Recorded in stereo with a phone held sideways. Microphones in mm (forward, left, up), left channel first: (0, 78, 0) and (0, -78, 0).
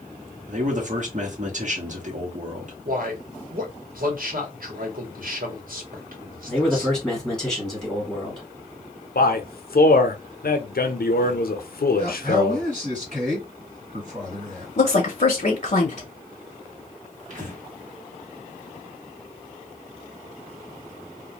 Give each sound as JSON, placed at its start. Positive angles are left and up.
{"t": 0.5, "sound": "a man speaking", "side_deg": -50, "distance_m": 0.8}
{"t": 2.9, "sound": "a man speaking", "side_deg": -65, "distance_m": 1.0}
{"t": 6.5, "sound": "a man speaking", "side_deg": 5, "distance_m": 1.6}
{"t": 9.2, "sound": "a man speaking", "side_deg": 75, "distance_m": 0.6}
{"t": 12.0, "sound": "a man speaking", "side_deg": -50, "distance_m": 1.7}
{"t": 14.8, "sound": "a woman speaking", "side_deg": 50, "distance_m": 0.5}
{"t": 17.3, "sound": "breathing", "side_deg": -55, "distance_m": 1.0}